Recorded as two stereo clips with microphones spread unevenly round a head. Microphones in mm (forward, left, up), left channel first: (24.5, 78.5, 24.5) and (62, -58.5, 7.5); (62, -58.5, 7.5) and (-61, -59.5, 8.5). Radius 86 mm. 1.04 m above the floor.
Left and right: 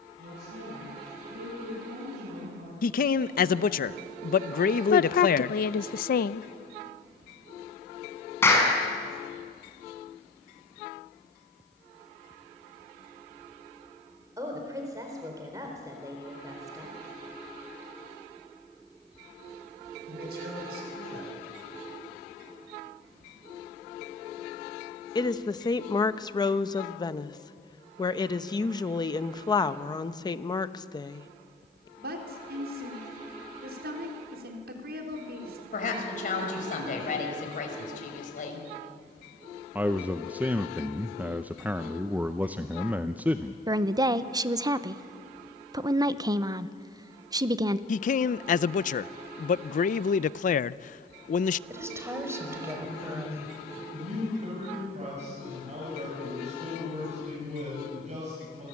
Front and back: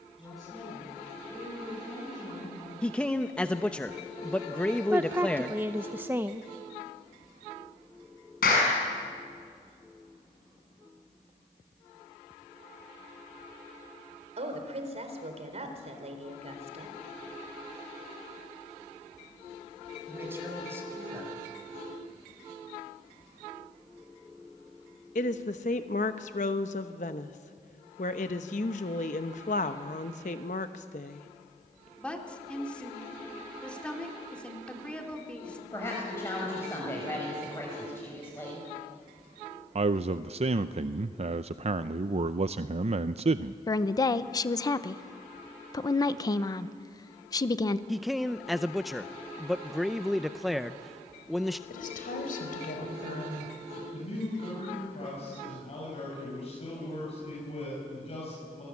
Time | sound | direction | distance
0.2 | a woman speaking | 90° right | 9 m
2.8 | a man speaking | 85° left | 0.8 m
4.9 | a woman speaking | 105° left | 0.6 m
8.4 | a clap | 35° left | 6.5 m
14.4 | a woman speaking | 145° right | 4 m
20.1 | a man speaking | 110° right | 7 m
25.1 | a woman speaking | 40° left | 1.0 m
32.0 | a woman speaking | 80° right | 3.5 m
35.7 | a woman speaking | 80° left | 5.5 m
39.8 | a man speaking | 150° right | 0.5 m
43.7 | a woman speaking | 40° right | 0.9 m
47.9 | a man speaking | 90° left | 0.5 m
51.7 | a woman speaking | straight ahead | 4.5 m
53.9 | a man speaking | 35° right | 7.5 m